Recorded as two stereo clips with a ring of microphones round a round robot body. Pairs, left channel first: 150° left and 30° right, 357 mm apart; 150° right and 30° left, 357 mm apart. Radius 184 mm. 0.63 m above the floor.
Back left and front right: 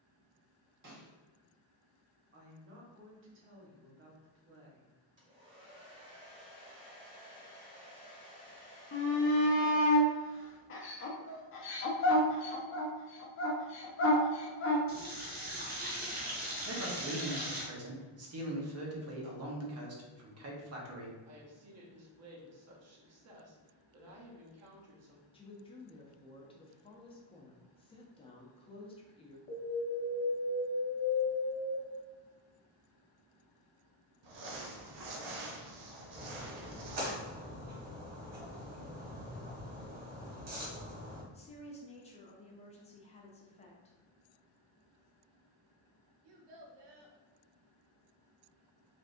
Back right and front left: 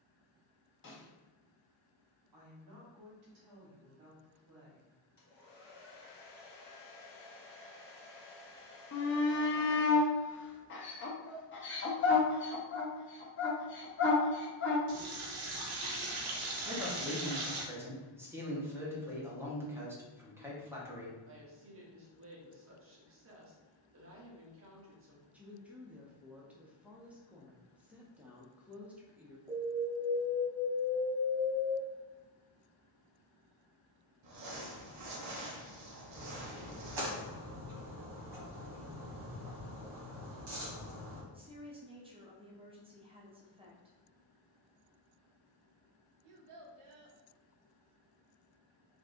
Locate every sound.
0.8 s a snare drum: 90° right, 1.4 m
2.3 s a woman speaking: 20° left, 1.2 m
5.2 s a hair dryer: 85° right, 1.3 m
8.9 s a shout: 175° left, 0.6 m
14.9 s a running tap: 30° left, 0.7 m
16.6 s a man speaking: 50° right, 0.8 m
21.3 s a woman speaking: 10° right, 0.9 m
25.3 s a woman speaking: 110° left, 0.6 m
29.5 s an alarm: 105° left, 0.9 m
34.2 s crumpling: 10° right, 0.6 m
36.1 s a splash: 15° left, 1.4 m
41.3 s a woman speaking: 90° left, 0.6 m
46.2 s a child speaking: 10° right, 0.9 m